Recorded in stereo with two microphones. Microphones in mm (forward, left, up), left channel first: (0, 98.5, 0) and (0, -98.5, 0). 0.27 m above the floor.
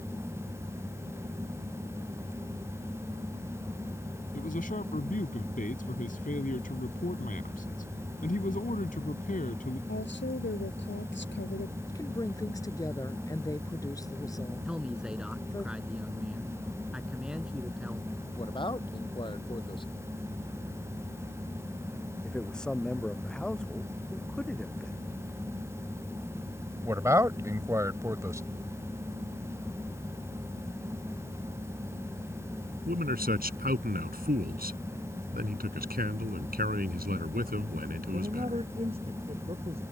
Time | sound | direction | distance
4.3 | a man speaking | 45° left (ahead or behind) | ?
9.9 | a woman speaking | 70° left (ahead or behind) | ?
11.9 | a woman speaking | 20° left (ahead or behind) | ?
14.7 | a man speaking | 5° right (ahead or behind) | ?
18.4 | a man speaking | 25° left (ahead or behind) | ?
22.2 | a man speaking | 5° left (ahead or behind) | ?
26.9 | a man speaking | 15° right (ahead or behind) | ?
32.9 | a man speaking | 50° right (ahead or behind) | ?
38.1 | a man speaking | 30° right (ahead or behind) | ?